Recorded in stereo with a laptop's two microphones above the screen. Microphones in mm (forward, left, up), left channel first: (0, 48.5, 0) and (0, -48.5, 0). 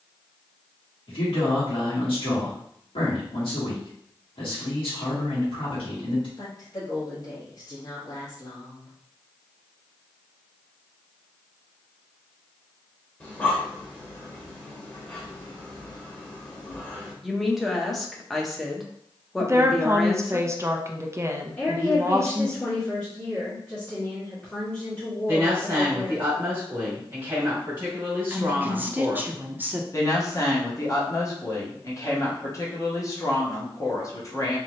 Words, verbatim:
If your dog lie on straw, burn it once a week, lest fleas harbor and propagate in the... But the golden days did not last long. You mean to ask, I said, what may be our answer? Thereupon his face darkened again, Ere and he, he had reached his twenty-first year, Justinian had plunged into war. They now sang with the utmost glee, and came out particularly strong on chorus. They now sang with the utmost glee, and came out particularly strong on chorus, which ran...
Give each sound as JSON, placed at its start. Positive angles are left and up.
{"t": 1.1, "sound": "a man speaking", "side_deg": 75, "distance_m": 2.5}
{"t": 6.4, "sound": "a woman speaking", "side_deg": 45, "distance_m": 1.7}
{"t": 13.2, "sound": "breathing", "side_deg": 15, "distance_m": 1.1}
{"t": 17.2, "sound": "a woman speaking", "side_deg": 0, "distance_m": 0.6}
{"t": 19.4, "sound": "a woman speaking", "side_deg": -30, "distance_m": 0.7}
{"t": 21.6, "sound": "a woman speaking", "side_deg": 30, "distance_m": 1.7}
{"t": 25.3, "sound": "a woman speaking", "side_deg": -25, "distance_m": 1.4}
{"t": 28.3, "sound": "a woman speaking", "side_deg": -20, "distance_m": 0.5}
{"t": 29.9, "sound": "a woman speaking", "side_deg": 35, "distance_m": 0.9}